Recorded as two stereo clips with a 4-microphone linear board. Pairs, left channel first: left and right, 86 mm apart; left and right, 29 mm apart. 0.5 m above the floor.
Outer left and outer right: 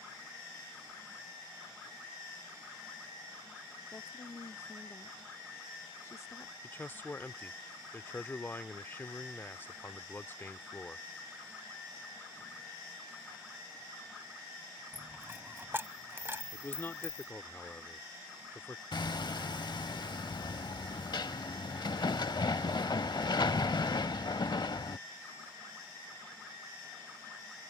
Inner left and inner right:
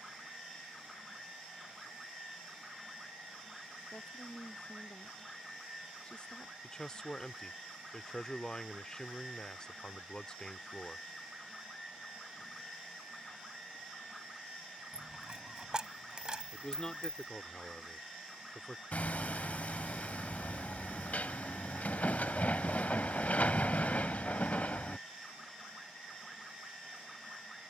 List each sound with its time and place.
3.9 s a woman speaking: 35° left (ahead or behind)
6.6 s a man speaking: 25° left (ahead or behind)
14.9 s a dropped coin: 30° right (ahead or behind)
16.5 s a man speaking: 25° left (ahead or behind)
18.9 s hammering: 60° left (ahead or behind)